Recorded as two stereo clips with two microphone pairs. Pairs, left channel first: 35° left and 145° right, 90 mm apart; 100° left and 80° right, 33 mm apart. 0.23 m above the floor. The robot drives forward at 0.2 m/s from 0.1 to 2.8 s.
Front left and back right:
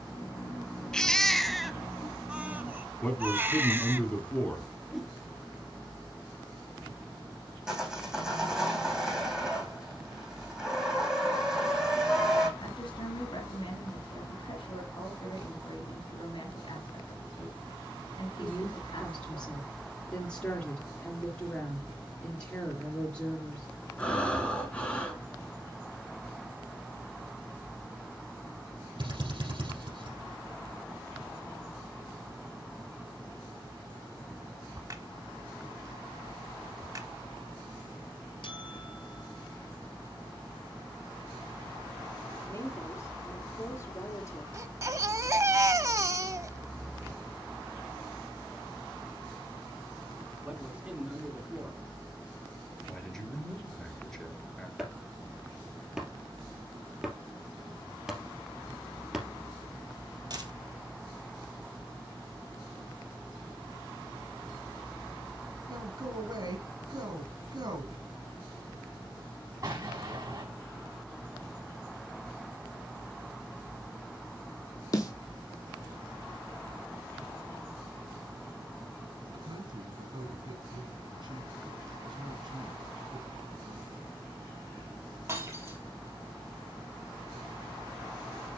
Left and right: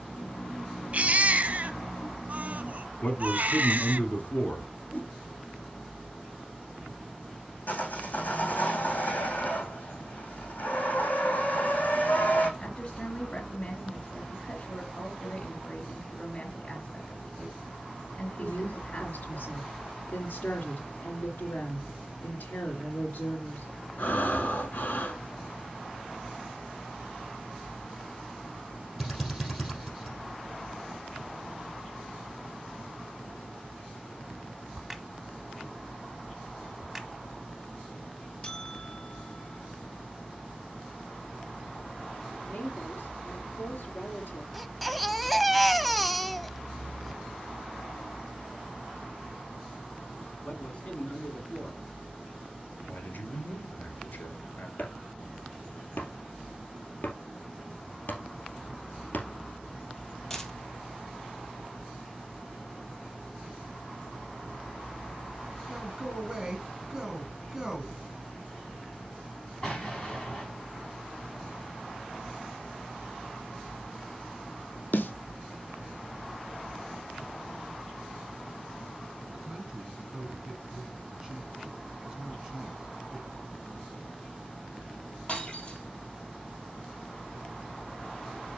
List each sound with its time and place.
0.9 s a baby crying: 45° right, 0.7 m; by 4.0 s 85° right, 0.5 m
3.0 s a man speaking: 105° left, 2.5 m
4.9 s a whoosh: 130° left, 2.0 m
7.7 s sawing: 135° left, 4 m
12.6 s a woman speaking: 55° left, 2.5 m
18.4 s a woman speaking: 115° left, 4 m
24.0 s breathing: 115° left, 2.5 m
29.0 s a drill: 165° right, 4 m
34.8 s a crack: 160° right, 1.0 m
38.4 s a buzzer: 45° left, 1.9 m
42.4 s a woman speaking: 95° left, 3.5 m
44.5 s a baby crying: 165° right, 0.5 m
50.4 s a man speaking: 150° left, 2.5 m
52.9 s a man speaking: 120° left, 4 m
54.8 s chopping: 135° left, 2.5 m
60.3 s a dropped coin: straight behind, 1.7 m
65.7 s a man speaking: 155° right, 2.5 m
69.6 s an explosion: 170° left, 5 m
74.9 s a snare drum: 85° left, 1.4 m
79.3 s a man speaking: 150° right, 3 m
85.3 s breaking glass: 160° left, 3.5 m